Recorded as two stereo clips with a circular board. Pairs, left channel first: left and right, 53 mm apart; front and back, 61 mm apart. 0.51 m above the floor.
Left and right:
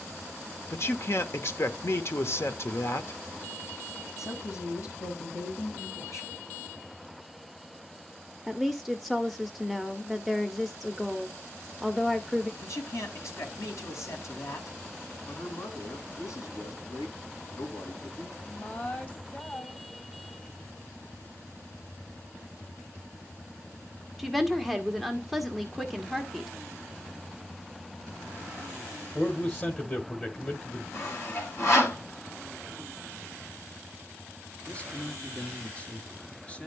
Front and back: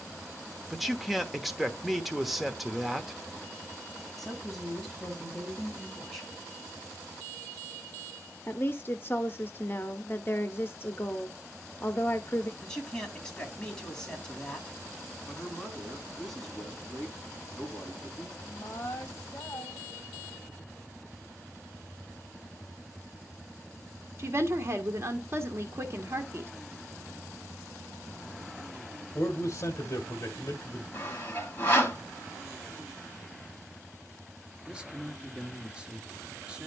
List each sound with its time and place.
0.7 s a man speaking: 90° left, 1.0 m
4.2 s a woman speaking: 85° left, 4 m
8.5 s a woman speaking: straight ahead, 0.8 m
12.6 s a man speaking: 75° left, 3.5 m
15.2 s a man speaking: 85° left, 4 m
18.4 s a woman speaking: 40° left, 2.5 m
24.2 s a woman speaking: 175° right, 1.6 m
29.1 s a man speaking: 40° left, 1.8 m
30.9 s sawing: 60° left, 3 m
34.7 s a man speaking: 120° left, 1.3 m